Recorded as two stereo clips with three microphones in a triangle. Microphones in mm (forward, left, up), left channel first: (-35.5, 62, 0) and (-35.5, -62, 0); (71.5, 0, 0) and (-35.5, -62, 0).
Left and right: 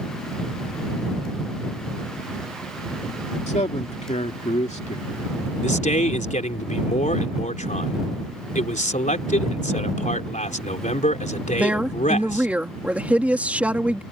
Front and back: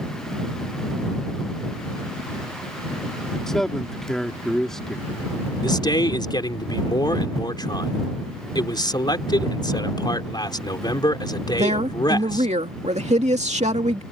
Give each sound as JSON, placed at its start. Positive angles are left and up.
{"t": 3.5, "sound": "a man speaking", "azimuth_deg": 115}
{"t": 5.6, "sound": "a man speaking", "azimuth_deg": 85}
{"t": 11.6, "sound": "a woman speaking", "azimuth_deg": -170}